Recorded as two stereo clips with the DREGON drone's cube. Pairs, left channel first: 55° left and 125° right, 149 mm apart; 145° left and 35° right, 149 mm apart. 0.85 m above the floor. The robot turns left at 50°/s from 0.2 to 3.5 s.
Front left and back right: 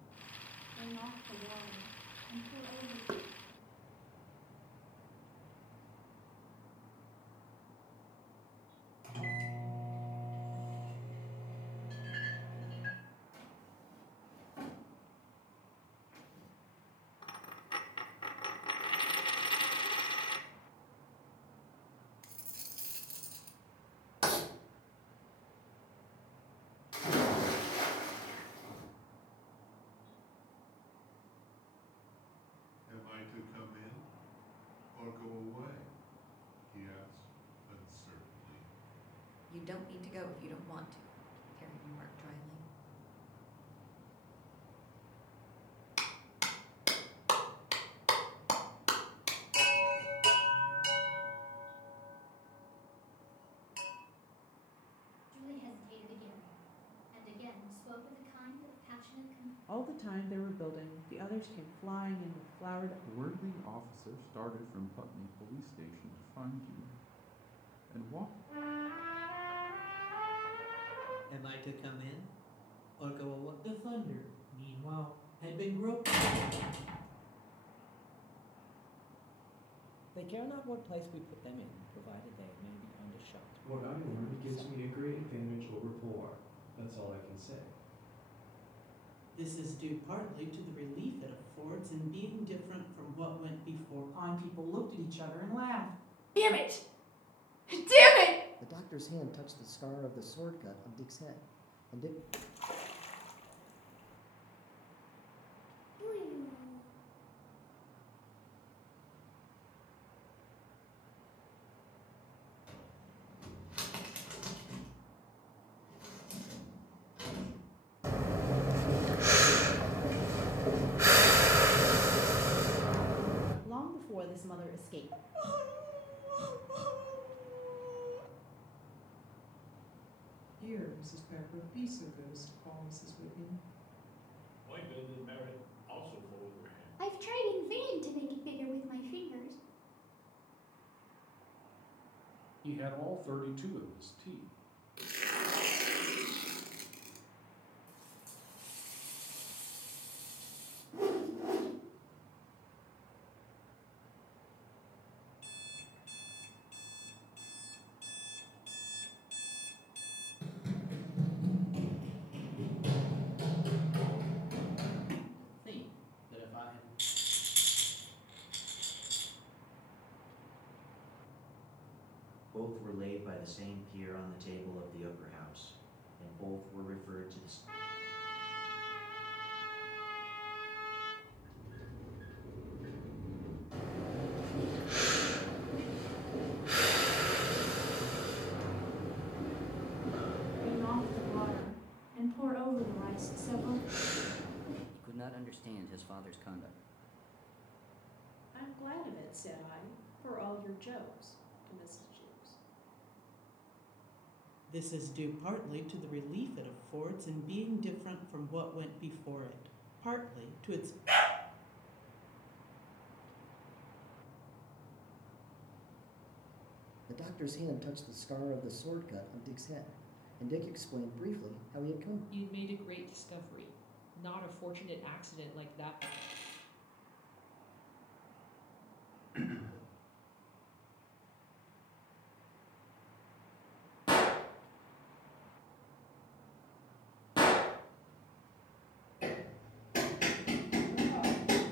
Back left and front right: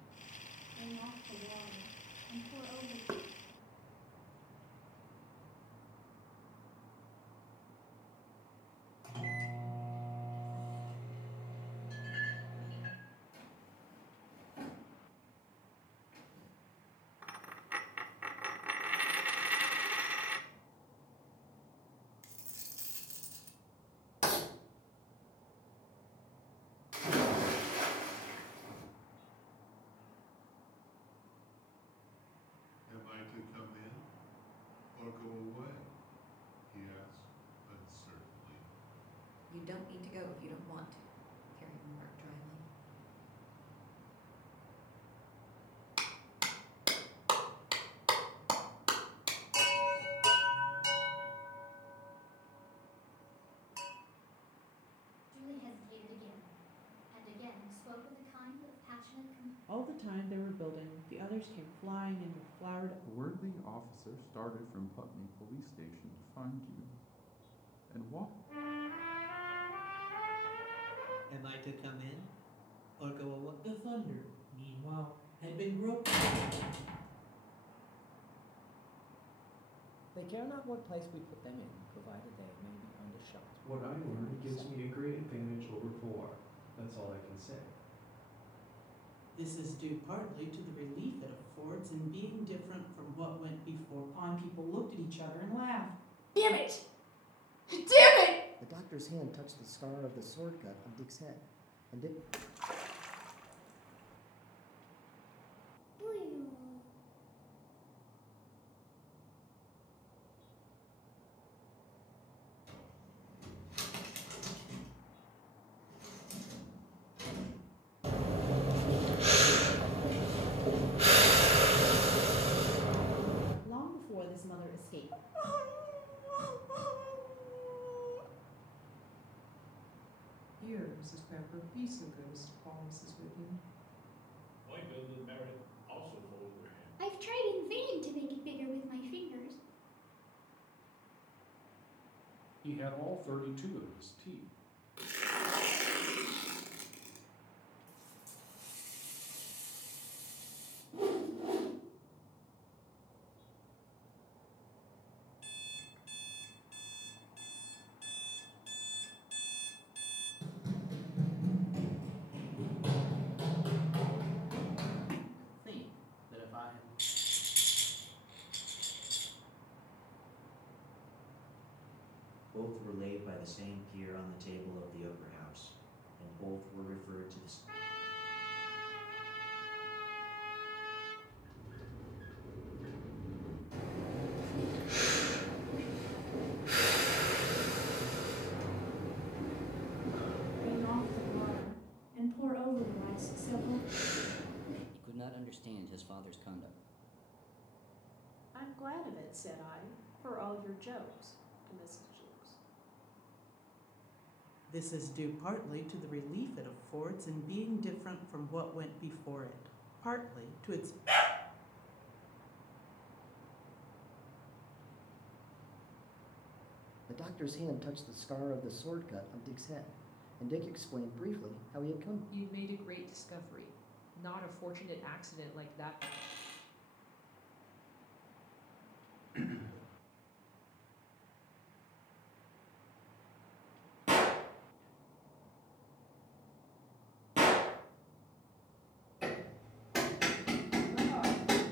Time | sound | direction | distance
0.8 | a woman speaking | 25° right | 1.3 m
3.1 | knocking | 85° right | 0.5 m
9.0 | a microwave | 95° right | 1.6 m
11.9 | a clink | 30° right | 2.5 m
13.3 | a drawer | 55° right | 3 m
17.2 | a dropped coin | 35° left | 0.5 m
22.2 | a dropped coin | 110° right | 0.7 m
24.2 | writing | 175° right | 2.5 m
26.9 | a splash | straight ahead | 2 m
32.9 | a man speaking | 50° right | 4 m
39.5 | a woman speaking | 35° right | 1.3 m
46.0 | a clap | 20° left | 1.3 m
49.5 | a chime | 105° right | 1.8 m
55.3 | a woman speaking | 100° right | 2.5 m
59.7 | a woman speaking | 15° right | 0.5 m
63.0 | a man speaking | 170° right | 0.5 m
68.5 | a trumpet | 175° left | 2 m
71.3 | a man speaking | 5° left | 1.0 m
73.6 | a man speaking | 60° right | 1.9 m
76.0 | a door slam | 160° right | 2 m
80.2 | a man speaking | 90° left | 0.6 m
83.6 | a man speaking | 110° right | 1.4 m
89.3 | a woman speaking | 85° right | 1.7 m
94.1 | a woman speaking | 175° left | 1.9 m
96.4 | a shout | 125° left | 0.6 m
98.6 | a man speaking | 15° left | 0.6 m
102.2 | a splash | 50° left | 0.5 m
106.0 | a child speaking | 50° left | 0.6 m
112.7 | a cupboard door | 40° right | 2.0 m
118.0 | breathing | 60° right | 0.7 m
123.7 | a woman speaking | 145° left | 0.6 m
125.1 | crying | 145° right | 0.6 m
130.6 | a woman speaking | 25° left | 1.7 m
134.7 | a man speaking | 20° right | 3 m
137.0 | a man speaking | 15° right | 1.5 m
142.6 | a man speaking | 170° right | 1.3 m
145.0 | tearing paper | 110° right | 0.9 m
147.9 | a running tap | 145° right | 2.5 m
150.9 | a whoosh | 60° right | 1.1 m
155.4 | an alarm clock | 10° left | 1.4 m
160.4 | running footsteps | 15° right | 0.8 m
165.2 | a man speaking | 35° left | 1.7 m
167.0 | a rattle | 160° left | 3.5 m
172.5 | a man speaking | 45° right | 2.5 m
177.7 | a trumpet | 25° right | 1.2 m
181.2 | a sliding door | 125° right | 1.3 m
183.7 | breathing | 40° right | 2.5 m
190.6 | a woman speaking | 150° left | 2.5 m
192.8 | breathing | 50° right | 2.5 m
194.9 | a man speaking | 50° right | 0.5 m
198.5 | a woman speaking | 35° left | 1.2 m
204.7 | a woman speaking | 145° right | 0.7 m
211.1 | a dog barking | 140° right | 3.5 m
217.1 | a man speaking | 115° right | 0.7 m
222.3 | a woman speaking | 85° left | 0.8 m
226.0 | a dropped coin | 20° left | 1.9 m
229.3 | throat clearing | 45° right | 1.0 m
234.1 | a gunshot | straight ahead | 1.3 m
239.2 | hammering | 55° left | 1.1 m